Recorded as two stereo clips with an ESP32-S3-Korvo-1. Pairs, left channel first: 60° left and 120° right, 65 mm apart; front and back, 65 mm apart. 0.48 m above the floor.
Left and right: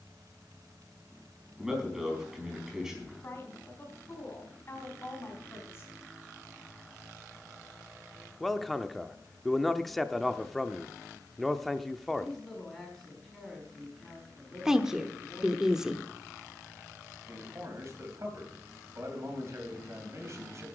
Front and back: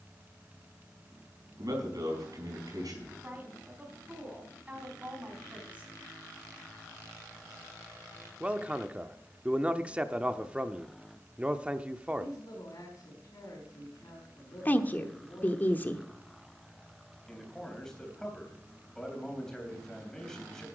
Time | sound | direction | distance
1.6 | a man speaking | 155° left | 4.5 m
3.2 | a woman speaking | 110° left | 4 m
8.4 | a man speaking | 145° left | 0.7 m
12.2 | a man speaking | 30° right | 5 m
14.7 | a woman speaking | 45° right | 1.0 m
17.3 | a man speaking | 80° right | 3.5 m